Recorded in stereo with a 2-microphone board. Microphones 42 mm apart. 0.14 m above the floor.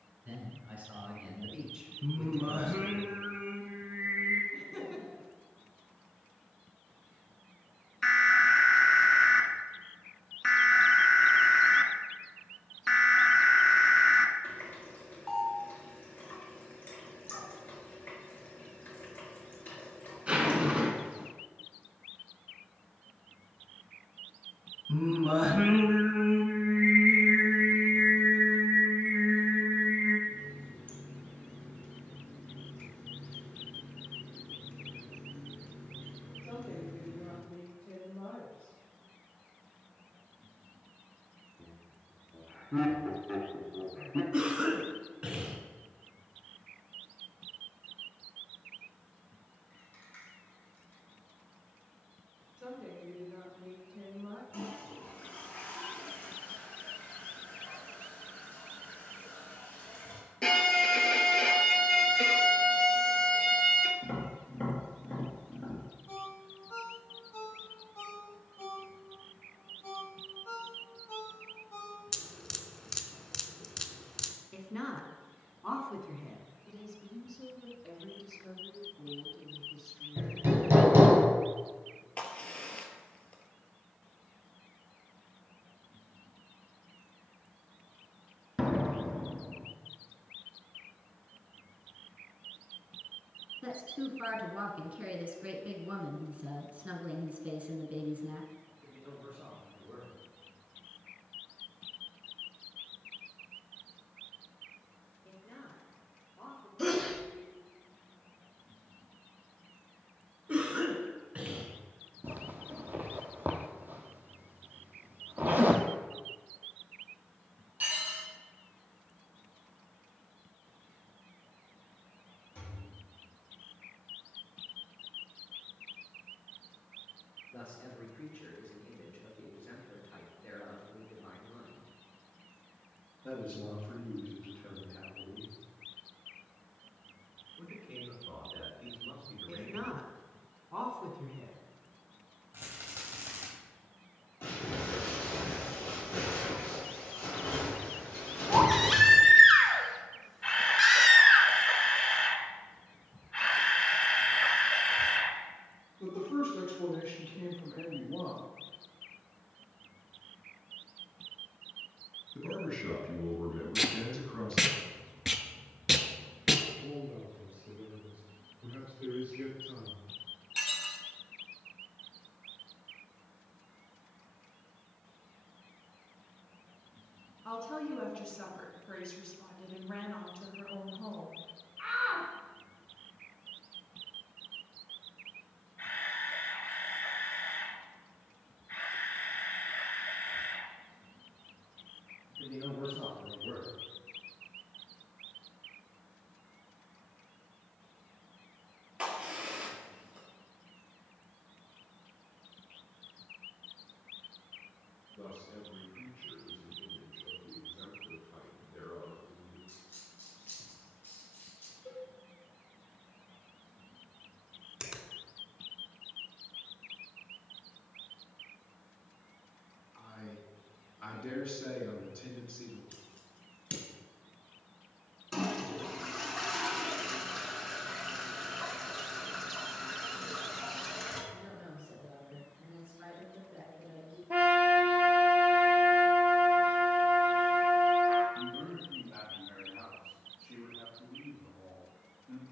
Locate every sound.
0.2 s a man speaking: 50° right (ahead or behind), 3 m; by 3.0 s 30° left (ahead or behind), 1.9 m
2.0 s singing: 50° right (ahead or behind), 1.4 m
4.5 s laughter: 5° right (ahead or behind), 1.3 m
8.0 s an alarm: 10° left (ahead or behind), 0.8 m
14.4 s a running tap: 50° left (ahead or behind), 1.7 m
20.3 s a zipper: 25° right (ahead or behind), 1.4 m
24.9 s singing: 20° right (ahead or behind), 1.5 m
30.3 s a running tap: 35° left (ahead or behind), 1.4 m
36.4 s a woman speaking: 55° left (ahead or behind), 3.5 m
41.6 s laughter: 5° left (ahead or behind), 1.4 m
44.3 s a cough: 25° right (ahead or behind), 1.2 m
49.7 s a rattle: 45° left (ahead or behind), 2.5 m
52.6 s a woman speaking: 25° right (ahead or behind), 1.8 m
54.5 s a toilet flushing: 60° left (ahead or behind), 3 m
60.4 s a violin: 20° left (ahead or behind), 1.0 m
64.0 s tapping: 40° left (ahead or behind), 3 m
66.1 s a ringtone: 60° left (ahead or behind), 2.5 m
72.1 s dripping: 15° left (ahead or behind), 0.6 m
74.5 s a woman speaking: 15° left (ahead or behind), 1.0 m
76.7 s a woman speaking: 10° left (ahead or behind), 1.7 m
80.2 s hammering: 65° right (ahead or behind), 1.9 m
82.2 s a crack: 35° left (ahead or behind), 0.9 m
88.6 s a door slam: 5° right (ahead or behind), 1.2 m
93.6 s a woman speaking: 35° right (ahead or behind), 1.4 m
98.7 s a man speaking: 30° right (ahead or behind), 3.5 m
105.2 s a woman speaking: 60° left (ahead or behind), 2.5 m
106.8 s a sneeze: 10° left (ahead or behind), 1.4 m
110.5 s a cough: 35° right (ahead or behind), 1.4 m
112.2 s a zipper: 50° right (ahead or behind), 0.8 m
117.8 s dishes clattering: 40° right (ahead or behind), 3 m
122.5 s a thud: 45° left (ahead or behind), 3.5 m
127.5 s a man speaking: 55° left (ahead or behind), 2.5 m
133.2 s a man speaking: 50° left (ahead or behind), 3 m
137.6 s a man speaking: 30° right (ahead or behind), 2 m
139.5 s a woman speaking: 20° right (ahead or behind), 1.0 m
142.5 s a rattle: 70° right (ahead or behind), 1.8 m
144.4 s crumpling: 70° left (ahead or behind), 3 m
148.5 s a baby crying: 5° left (ahead or behind), 0.9 m
150.4 s a camera shutter: 20° left (ahead or behind), 0.7 m
156.0 s a woman speaking: 65° left (ahead or behind), 3 m
162.3 s a man speaking: 25° left (ahead or behind), 1.7 m
163.8 s tape being pulled: 5° right (ahead or behind), 0.5 m
166.8 s a man speaking: 40° right (ahead or behind), 3 m
170.6 s dishes clattering: centre (ahead or behind), 1.0 m
177.4 s a woman speaking: 25° left (ahead or behind), 1.9 m
181.8 s a shout: 25° right (ahead or behind), 1.2 m
185.8 s a camera shutter: 60° left (ahead or behind), 0.5 m
192.3 s a man speaking: 45° left (ahead or behind), 2.5 m
199.0 s a crack: 25° right (ahead or behind), 3 m
205.1 s a man speaking: 70° left (ahead or behind), 3 m
209.7 s a dropped coin: 60° left (ahead or behind), 3 m
211.8 s a cowbell: 70° left (ahead or behind), 3.5 m
214.8 s a finger snap: 20° right (ahead or behind), 0.8 m
219.9 s a man speaking: 35° left (ahead or behind), 2 m
222.9 s scissors: 35° left (ahead or behind), 1.6 m
225.3 s a toilet flushing: 10° left (ahead or behind), 1.4 m
231.3 s a woman speaking: 40° right (ahead or behind), 2.0 m
234.3 s a trumpet: 40° right (ahead or behind), 1.2 m
238.3 s a man speaking: 10° right (ahead or behind), 3 m